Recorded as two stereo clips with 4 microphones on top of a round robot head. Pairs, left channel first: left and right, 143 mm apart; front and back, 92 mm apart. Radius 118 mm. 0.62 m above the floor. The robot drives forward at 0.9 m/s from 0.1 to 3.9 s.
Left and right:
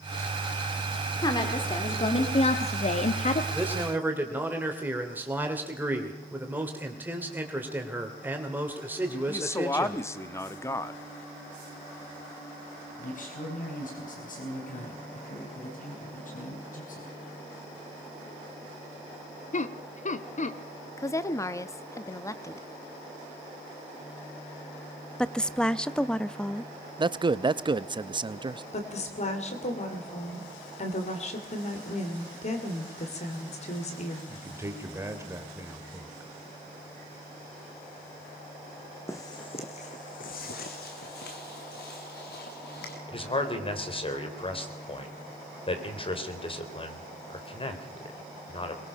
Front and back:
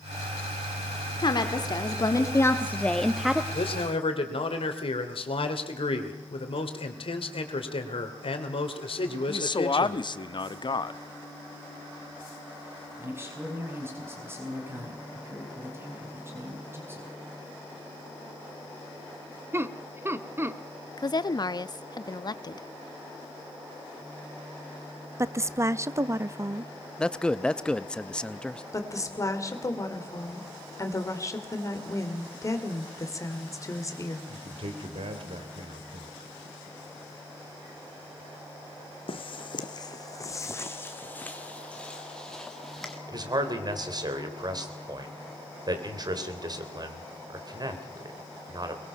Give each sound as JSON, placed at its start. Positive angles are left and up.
{"t": 1.2, "sound": "a woman speaking", "azimuth_deg": 30, "distance_m": 2.0}
{"t": 3.5, "sound": "a man speaking", "azimuth_deg": -10, "distance_m": 3.0}
{"t": 9.3, "sound": "a man speaking", "azimuth_deg": 20, "distance_m": 1.0}
{"t": 13.0, "sound": "a man speaking", "azimuth_deg": 115, "distance_m": 4.5}
{"t": 19.5, "sound": "laughter", "azimuth_deg": 115, "distance_m": 1.6}
{"t": 21.0, "sound": "a woman speaking", "azimuth_deg": 25, "distance_m": 0.9}
{"t": 25.2, "sound": "a woman speaking", "azimuth_deg": 170, "distance_m": 0.8}
{"t": 27.0, "sound": "a man speaking", "azimuth_deg": -75, "distance_m": 0.7}
{"t": 28.7, "sound": "a woman speaking", "azimuth_deg": 50, "distance_m": 3.0}
{"t": 34.3, "sound": "a man speaking", "azimuth_deg": -160, "distance_m": 2.5}
{"t": 39.1, "sound": "footsteps", "azimuth_deg": 15, "distance_m": 1.6}
{"t": 43.1, "sound": "a man speaking", "azimuth_deg": 140, "distance_m": 3.5}